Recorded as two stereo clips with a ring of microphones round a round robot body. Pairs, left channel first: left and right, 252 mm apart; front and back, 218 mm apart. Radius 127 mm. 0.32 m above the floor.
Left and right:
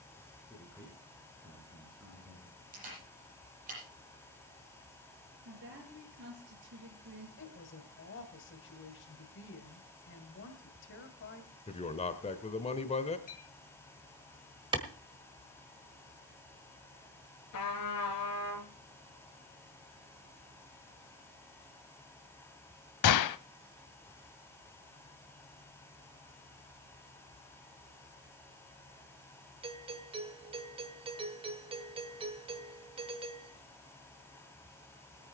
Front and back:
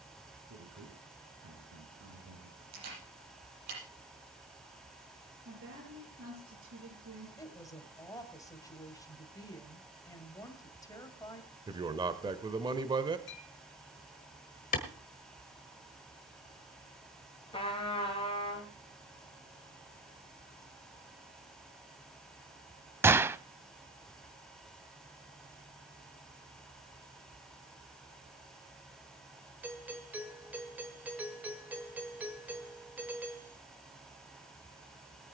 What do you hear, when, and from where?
0.5 s a man speaking: straight behind, 4.5 m
2.7 s a camera shutter: 150° right, 8 m
5.5 s a woman speaking: 140° right, 8 m
7.4 s a woman speaking: 70° left, 2 m
11.7 s a man speaking: 130° left, 1.0 m
13.3 s a clink: 35° left, 3 m
14.7 s a clap: 25° right, 1.4 m
17.5 s a trumpet: 65° left, 3.5 m
23.0 s a gunshot: 100° left, 0.6 m
29.6 s a doorbell: 110° right, 1.4 m